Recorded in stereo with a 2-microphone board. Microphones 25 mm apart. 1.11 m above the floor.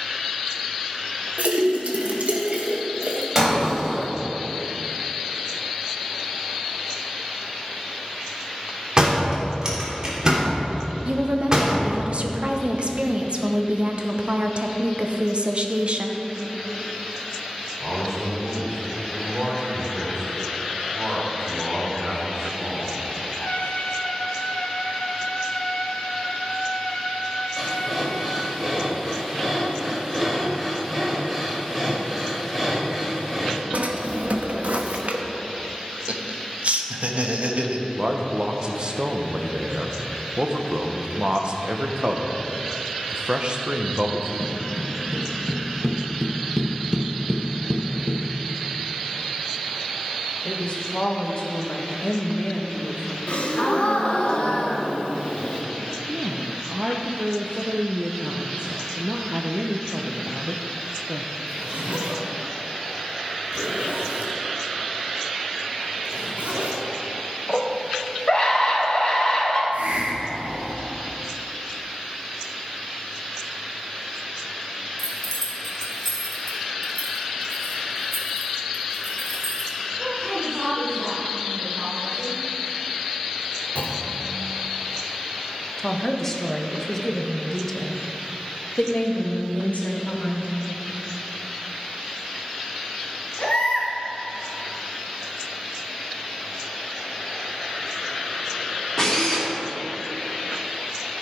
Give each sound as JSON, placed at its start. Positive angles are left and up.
{"t": 1.4, "sound": "a splash", "side_deg": -65, "distance_m": 1.2}
{"t": 3.4, "sound": "breaking glass", "side_deg": -15, "distance_m": 3.0}
{"t": 9.0, "sound": "a door slam", "side_deg": -25, "distance_m": 2.0}
{"t": 11.1, "sound": "a woman speaking", "side_deg": -45, "distance_m": 0.8}
{"t": 17.8, "sound": "a man speaking", "side_deg": -5, "distance_m": 3.5}
{"t": 23.4, "sound": "a trumpet", "side_deg": 55, "distance_m": 1.1}
{"t": 27.6, "sound": "breathing", "side_deg": 0, "distance_m": 1.7}
{"t": 33.7, "sound": "a drawer", "side_deg": -70, "distance_m": 0.8}
{"t": 36.1, "sound": "laughter", "side_deg": -60, "distance_m": 1.1}
{"t": 38.0, "sound": "a man speaking", "side_deg": -40, "distance_m": 0.9}
{"t": 44.4, "sound": "footsteps", "side_deg": -40, "distance_m": 2.0}
{"t": 50.5, "sound": "a woman speaking", "side_deg": 50, "distance_m": 1.1}
{"t": 53.3, "sound": "a gasp", "side_deg": 60, "distance_m": 1.2}
{"t": 56.1, "sound": "a woman speaking", "side_deg": -45, "distance_m": 0.6}
{"t": 61.5, "sound": "a zipper", "side_deg": -75, "distance_m": 1.8}
{"t": 67.5, "sound": "a scream", "side_deg": 30, "distance_m": 1.8}
{"t": 69.7, "sound": "a hiss", "side_deg": -60, "distance_m": 1.4}
{"t": 75.0, "sound": "keys jangling", "side_deg": 15, "distance_m": 2.0}
{"t": 80.0, "sound": "a woman speaking", "side_deg": -5, "distance_m": 3.5}
{"t": 83.8, "sound": "a clunk", "side_deg": 70, "distance_m": 1.3}
{"t": 85.8, "sound": "a woman speaking", "side_deg": 15, "distance_m": 0.9}
{"t": 88.8, "sound": "a woman speaking", "side_deg": 70, "distance_m": 1.6}
{"t": 93.4, "sound": "a baby crying", "side_deg": 55, "distance_m": 2.5}
{"t": 99.0, "sound": "a drill", "side_deg": 15, "distance_m": 3.0}